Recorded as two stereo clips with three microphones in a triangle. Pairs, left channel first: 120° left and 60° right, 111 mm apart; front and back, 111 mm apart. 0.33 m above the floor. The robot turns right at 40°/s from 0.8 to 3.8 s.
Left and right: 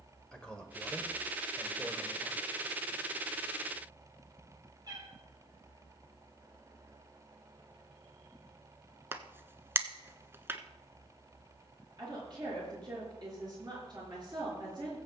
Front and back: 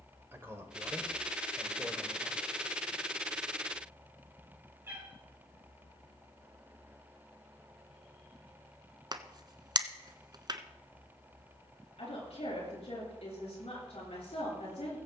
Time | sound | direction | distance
0.3 | a man speaking | 170° right | 1.1 m
4.8 | a cat meowing | 110° right | 5 m
9.1 | a crack | 130° right | 0.7 m
12.0 | a woman speaking | 15° right | 5.5 m